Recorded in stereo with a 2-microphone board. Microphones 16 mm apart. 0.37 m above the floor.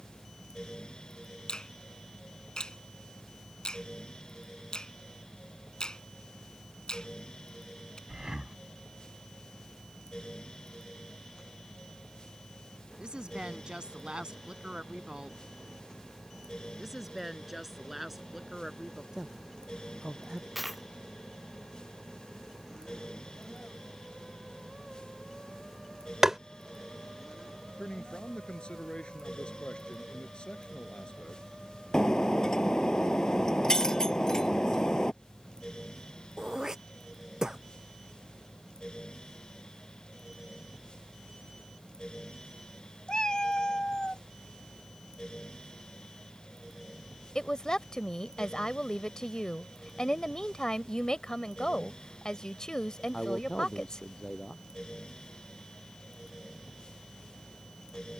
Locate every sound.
1.5 s a finger snap: 50° left (ahead or behind)
8.1 s breathing: 50° right (ahead or behind)
13.0 s a woman speaking: 55° right (ahead or behind)
16.8 s a woman speaking: 15° right (ahead or behind)
19.1 s a man speaking: 40° right (ahead or behind)
20.6 s a dropped coin: 10° right (ahead or behind)
26.2 s tapping: 30° right (ahead or behind)
27.8 s a man speaking: 80° left
31.9 s breaking glass: 35° left (ahead or behind)
36.4 s throat clearing: 40° right (ahead or behind)
43.1 s a cat meowing: 60° left (ahead or behind)
47.4 s a woman speaking: 45° left (ahead or behind)
53.1 s a man speaking: 50° left (ahead or behind)